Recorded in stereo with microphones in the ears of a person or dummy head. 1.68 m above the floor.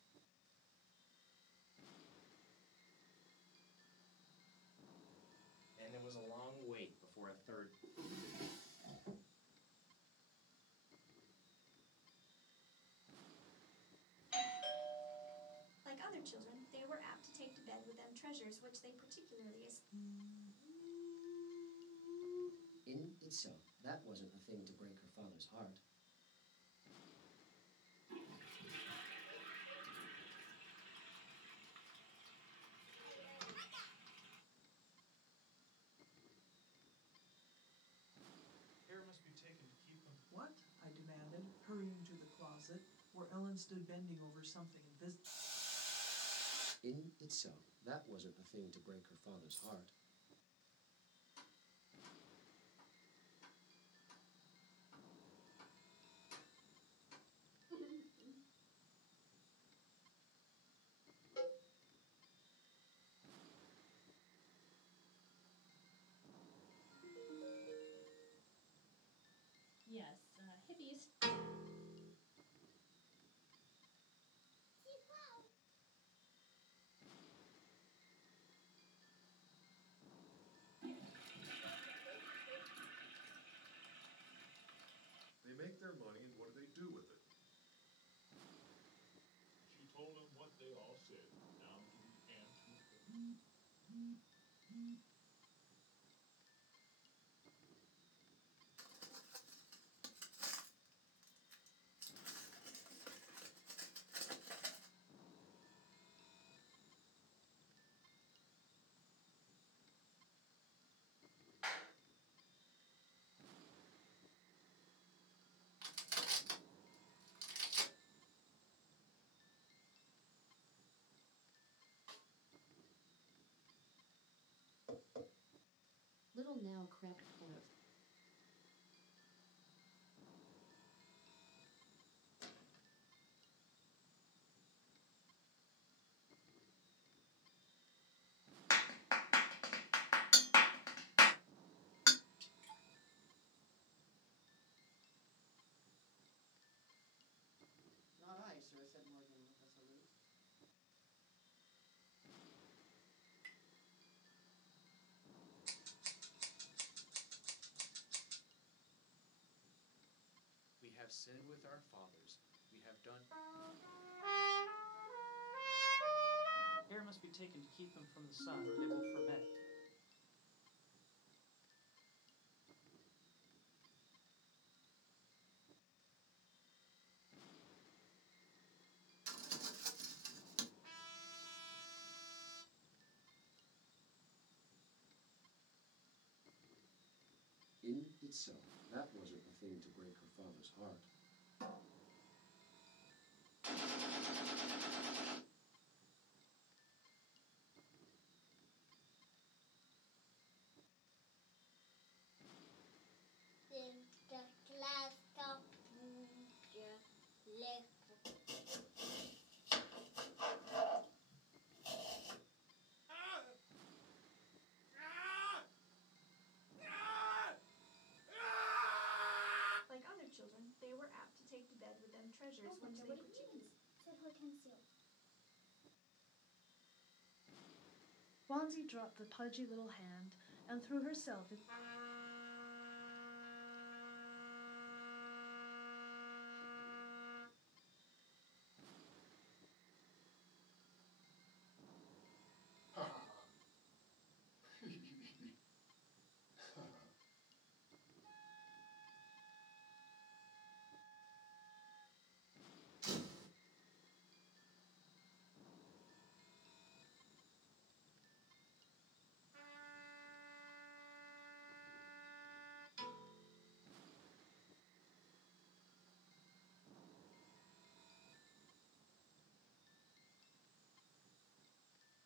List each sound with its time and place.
5.8 s a man speaking: 15° left (ahead or behind), 1.1 m; by 7.7 s 70° left (ahead or behind), 0.5 m
7.8 s a drawer: 45° right (ahead or behind), 1.5 m
14.2 s a doorbell: 10° right (ahead or behind), 1.2 m
15.8 s a woman speaking: 55° right (ahead or behind), 1.5 m
19.9 s singing: 50° left (ahead or behind), 0.6 m
22.9 s a man speaking: 55° right (ahead or behind), 0.9 m
28.1 s a toilet flushing: 35° right (ahead or behind), 1.5 m
33.4 s snoring: 70° right (ahead or behind), 0.5 m
38.9 s a man speaking: 60° right (ahead or behind), 1.3 m
40.3 s a woman speaking: 80° right, 1.2 m
45.2 s a hiss: 20° right (ahead or behind), 0.6 m
46.8 s a man speaking: 80° right, 0.5 m
49.5 s keys jangling: 30° right (ahead or behind), 1.1 m
51.4 s tapping: 50° left (ahead or behind), 0.7 m
57.7 s laughter: 20° right (ahead or behind), 0.6 m
61.4 s a cowbell: 30° left (ahead or behind), 0.7 m
66.9 s a ringtone: 50° right (ahead or behind), 1.4 m
69.9 s a woman speaking: 20° left (ahead or behind), 1.3 m
71.2 s a piano: 60° right (ahead or behind), 1.2 m
74.8 s a child speaking: 65° right (ahead or behind), 1.2 m
80.8 s a toilet flushing: 55° right (ahead or behind), 1.6 m
85.4 s a man speaking: 65° right (ahead or behind), 0.7 m
89.6 s a man speaking: 35° right (ahead or behind), 1.1 m
93.1 s a phone buzzing: 85° right, 0.5 m
98.8 s crumpling: 15° right (ahead or behind), 0.7 m
111.6 s a clap: centre (ahead or behind), 0.9 m
115.8 s crushing: 55° right (ahead or behind), 1.6 m
122.1 s a snare drum: 70° right (ahead or behind), 1.5 m
124.9 s tapping: 35° right (ahead or behind), 1.0 m
126.3 s a woman speaking: 80° right, 0.6 m
132.4 s a gunshot: 80° left, 0.7 m
138.7 s a clap: 25° left (ahead or behind), 0.5 m
140.3 s a bell: 25° left (ahead or behind), 0.8 m
142.4 s dripping: 55° right (ahead or behind), 1.1 m
148.2 s a man speaking: 45° right (ahead or behind), 0.9 m
153.4 s tapping: 70° right (ahead or behind), 1.1 m
155.7 s scissors: 55° right (ahead or behind), 0.7 m
160.8 s a man speaking: 55° left (ahead or behind), 0.6 m
163.3 s a trumpet: 25° right (ahead or behind), 1.0 m
166.9 s a man speaking: 20° left (ahead or behind), 0.6 m
168.4 s a ringtone: 25° right (ahead or behind), 1.2 m
179.3 s crumpling: 50° right (ahead or behind), 0.9 m
180.8 s a trumpet: 40° right (ahead or behind), 0.8 m
187.8 s a man speaking: 65° right (ahead or behind), 1.4 m
191.6 s a cupboard door: 55° right (ahead or behind), 1.8 m
193.6 s a gunshot: 10° right (ahead or behind), 0.5 m
203.7 s singing: 15° left (ahead or behind), 0.7 m
208.2 s chopping: 20° left (ahead or behind), 1.2 m
213.1 s a scream: 30° right (ahead or behind), 0.6 m
219.9 s a woman speaking: 5° right (ahead or behind), 0.7 m
222.6 s a woman speaking: 45° right (ahead or behind), 1.4 m
228.5 s a woman speaking: centre (ahead or behind), 0.5 m
231.7 s a trumpet: 60° left (ahead or behind), 0.8 m
242.9 s laughter: 15° left (ahead or behind), 1.0 m
248.2 s a flute: 25° right (ahead or behind), 1.3 m
253.0 s a camera shutter: 25° right (ahead or behind), 1.0 m
259.5 s a trumpet: 45° right (ahead or behind), 0.9 m
263.0 s a piano: 65° right (ahead or behind), 1.5 m